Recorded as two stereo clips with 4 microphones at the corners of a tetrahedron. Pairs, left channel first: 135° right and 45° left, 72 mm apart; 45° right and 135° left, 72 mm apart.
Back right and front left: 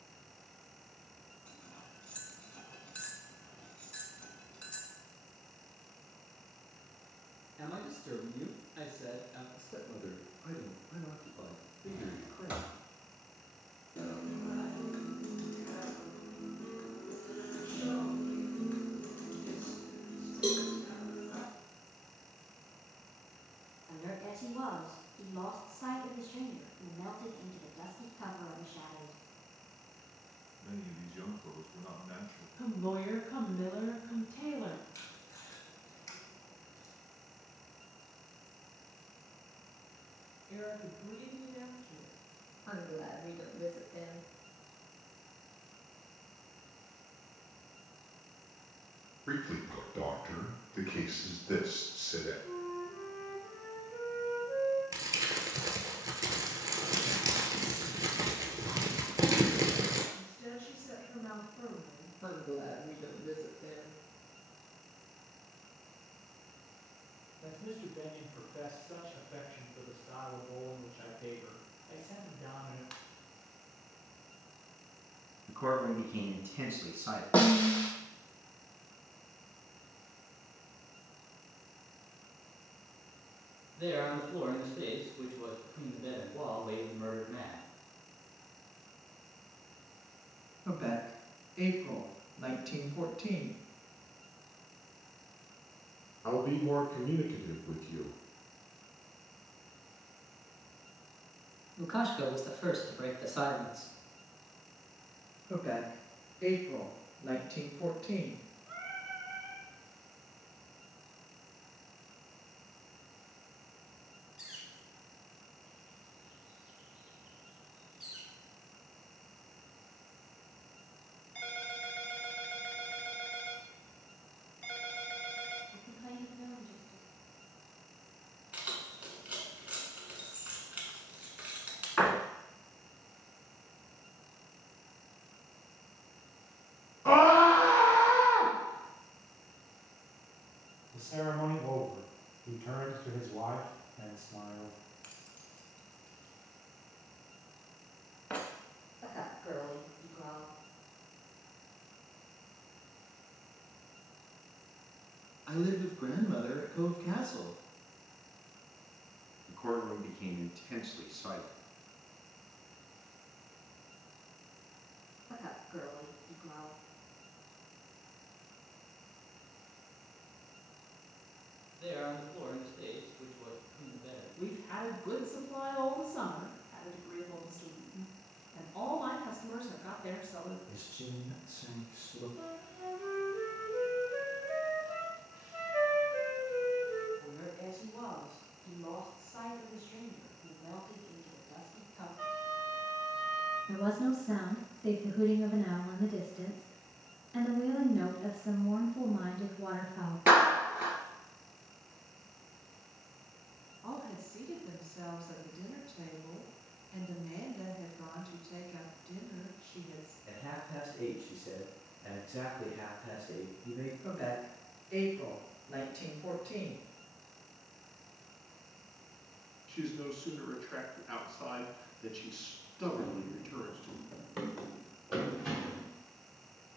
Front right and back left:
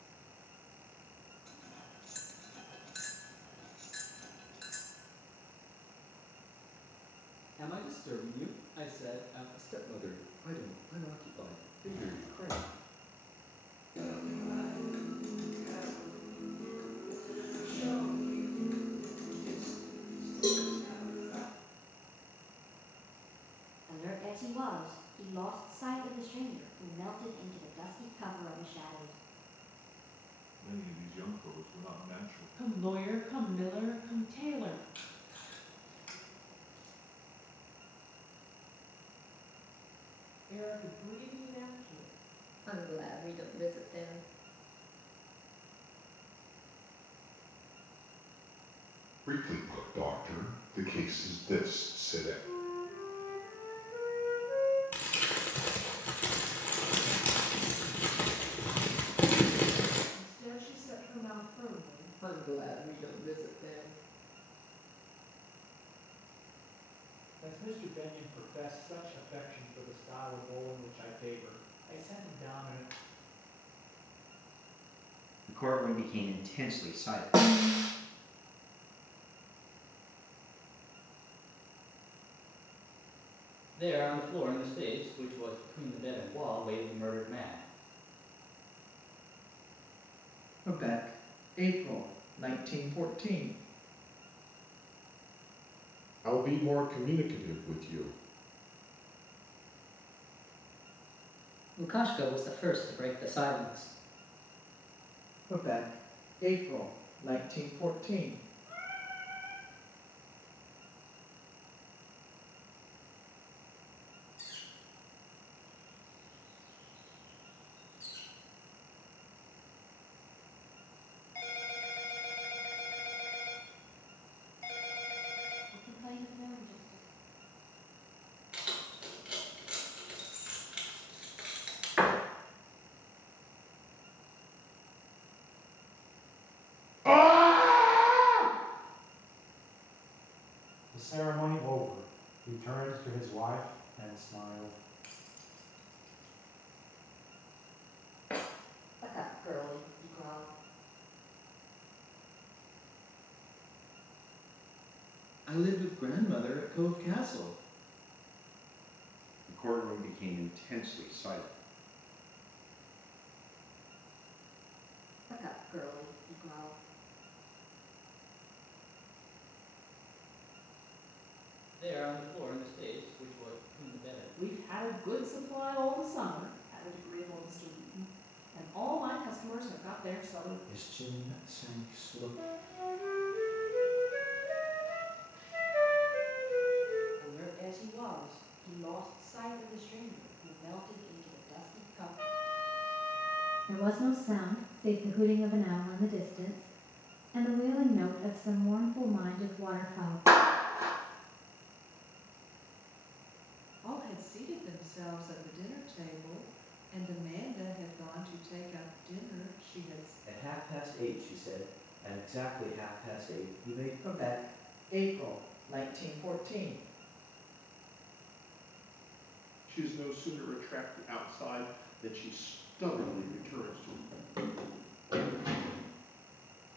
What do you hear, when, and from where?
1.5 s cutlery clinking: 110° right, 0.6 m
7.6 s a man speaking: 25° right, 2.0 m
9.5 s a man speaking: 115° right, 1.2 m
11.9 s a drawer: 20° right, 0.9 m
13.9 s a guitar: 85° right, 1.2 m
20.4 s a cowbell: 35° right, 2.5 m
23.9 s a woman speaking: 165° left, 1.3 m
30.6 s a man speaking: 130° left, 1.8 m
32.5 s a woman speaking: 140° right, 1.6 m
34.9 s tape being pulled: 105° right, 1.3 m
40.5 s a woman speaking: 65° right, 2.5 m
42.7 s a woman speaking: 125° right, 1.1 m
49.3 s a man speaking: 135° left, 2.5 m
52.4 s a flute: 50° right, 1.9 m
54.9 s crumpling: 15° left, 0.6 m
60.1 s a woman speaking: 75° right, 2 m
62.2 s a woman speaking: 85° right, 1.8 m
67.4 s a man speaking: 160° left, 1.8 m
72.9 s a ringtone: 65° right, 0.7 m
75.5 s a man speaking: 25° left, 1.4 m
77.3 s a snare drum: 155° left, 1.0 m
83.8 s a man speaking: straight ahead, 1.5 m
90.7 s a woman speaking: 35° right, 1.1 m
96.2 s a man speaking: 130° right, 1.2 m
101.8 s a man speaking: 40° right, 1.1 m
105.5 s a woman speaking: 50° right, 2 m
108.7 s singing: 120° left, 1.5 m
114.4 s a bird: 30° right, 1.2 m
121.3 s a ringtone: 75° right, 0.6 m
125.7 s a woman speaking: 70° right, 2.5 m
128.5 s keys jangling: 85° left, 0.9 m
132.0 s a door slam: 170° left, 1.1 m
137.1 s a scream: 155° right, 1.4 m
140.9 s a man speaking: 65° right, 2.5 m
145.0 s keys jangling: 80° right, 0.9 m
149.0 s a woman speaking: 65° right, 2.5 m
155.5 s a man speaking: 90° right, 1.1 m
159.5 s a man speaking: 135° left, 1.2 m
165.3 s a woman speaking: 130° left, 1.1 m
171.8 s a man speaking: 15° right, 1.4 m
174.4 s a woman speaking: 155° left, 2.5 m
180.7 s a man speaking: 105° right, 1.2 m
182.4 s a flute: 105° left, 0.9 m
187.2 s a woman speaking: 110° right, 1.6 m
192.2 s a trumpet: 20° right, 1.5 m
193.7 s a woman speaking: 130° left, 1.7 m
200.3 s a clap: 110° left, 2 m
203.8 s a woman speaking: 170° left, 1.3 m
210.3 s a man speaking: 115° left, 1.9 m
214.0 s a woman speaking: 145° left, 2.5 m
219.7 s a man speaking: 55° right, 1.2 m
223.0 s running footsteps: 150° left, 1.2 m; by 225.9 s 135° left, 2.5 m